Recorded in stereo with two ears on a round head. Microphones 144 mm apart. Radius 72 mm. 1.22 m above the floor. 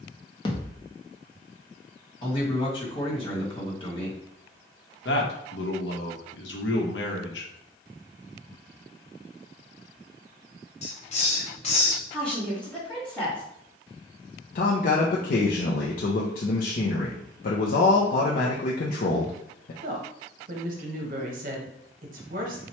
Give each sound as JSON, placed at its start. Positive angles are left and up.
{"t": 0.5, "sound": "a thud", "side_deg": 25, "distance_m": 0.7}
{"t": 2.2, "sound": "a man speaking", "side_deg": 35, "distance_m": 1.4}
{"t": 5.0, "sound": "a man speaking", "side_deg": 80, "distance_m": 0.9}
{"t": 10.8, "sound": "a hiss", "side_deg": 40, "distance_m": 1.3}
{"t": 12.1, "sound": "a woman speaking", "side_deg": 10, "distance_m": 1.7}
{"t": 14.6, "sound": "a man speaking", "side_deg": 55, "distance_m": 0.6}
{"t": 19.8, "sound": "a woman speaking", "side_deg": -55, "distance_m": 0.9}